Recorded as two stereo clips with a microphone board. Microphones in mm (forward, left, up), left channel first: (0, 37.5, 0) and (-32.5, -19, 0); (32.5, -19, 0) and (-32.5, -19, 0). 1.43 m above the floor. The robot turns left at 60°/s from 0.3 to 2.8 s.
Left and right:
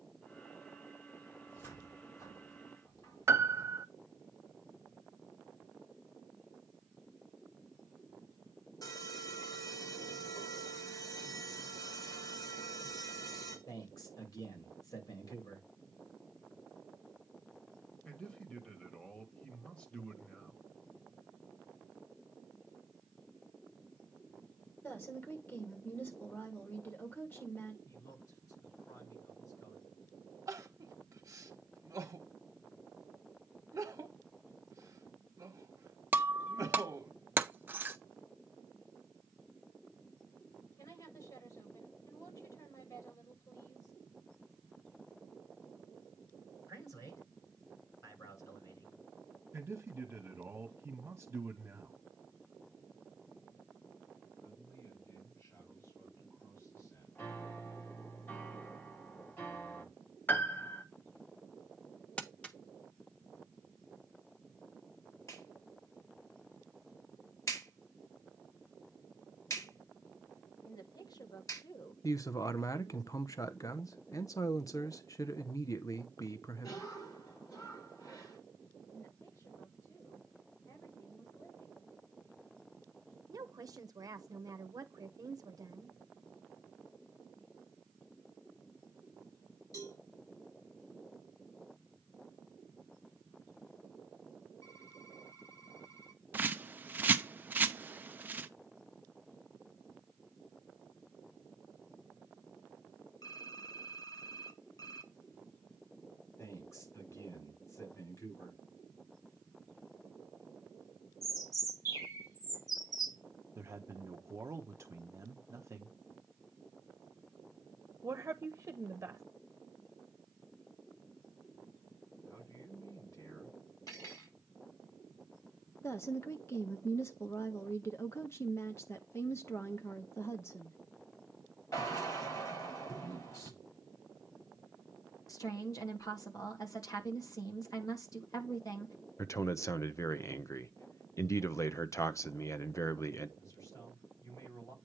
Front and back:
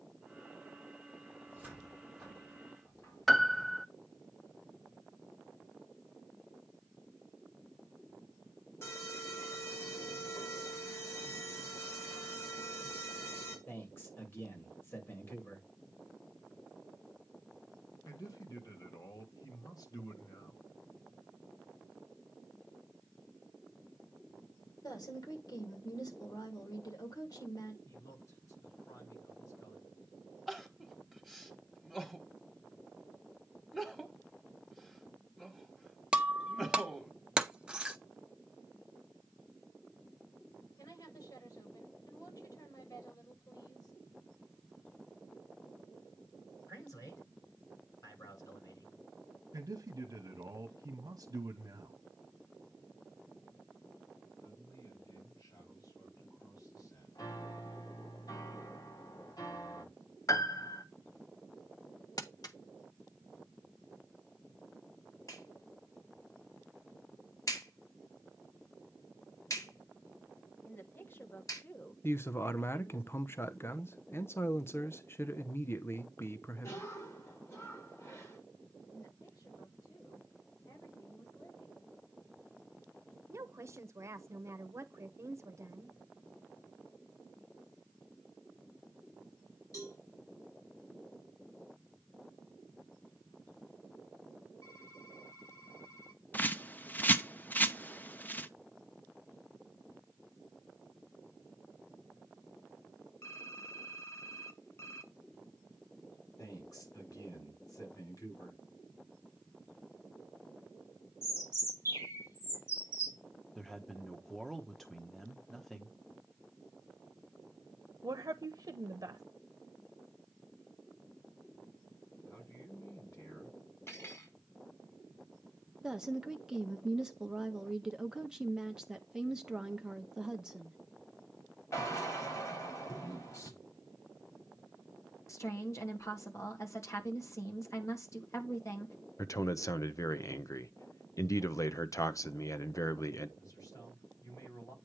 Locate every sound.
1.4 s a cupboard door: 130° left, 4 m; by 3.8 s 45° left, 4 m
3.3 s a piano: 90° right, 0.6 m
8.8 s an alarm: 45° left, 2.5 m
13.7 s a man speaking: 55° left, 2.5 m
18.1 s a man speaking: 10° right, 1.8 m
24.8 s a woman speaking: 5° left, 2 m
27.9 s a man speaking: 40° left, 7 m
30.5 s crying: 90° right, 1.3 m
36.1 s breaking glass: 120° right, 0.7 m
40.8 s a woman speaking: 30° left, 7 m
46.7 s a man speaking: 25° left, 7.5 m
49.5 s a man speaking: 175° right, 1.0 m
54.4 s a man speaking: 15° left, 3.5 m
57.1 s a piano: 5° left, 1.9 m
60.3 s a piano: 5° left, 0.7 m
62.2 s crumpling: 10° right, 0.9 m
65.3 s a clap: 30° left, 4.5 m
70.7 s a woman speaking: 55° left, 1.2 m
72.0 s a man speaking: 45° left, 0.5 m
76.6 s a cough: 45° left, 3 m
78.9 s a woman speaking: 35° left, 5 m
83.3 s a woman speaking: 140° right, 0.7 m
89.7 s a cowbell: 30° left, 5 m
94.6 s typing on a keyboard: 25° left, 6.5 m
96.3 s a bird: 60° right, 0.6 m
103.2 s typing on a keyboard: 40° left, 0.8 m
106.4 s a man speaking: 20° left, 4.5 m
111.2 s a bird: 45° left, 3 m
113.5 s a man speaking: 90° right, 0.8 m
118.0 s a woman speaking: 165° right, 0.8 m
122.3 s a man speaking: 40° left, 7.5 m
123.9 s cutlery clinking: 45° left, 4 m
125.8 s a woman speaking: 100° left, 0.7 m
131.7 s a drill: 35° left, 5 m
135.3 s a woman speaking: 40° left, 1.6 m
139.2 s a man speaking: 25° left, 0.6 m
143.4 s a man speaking: 30° left, 7 m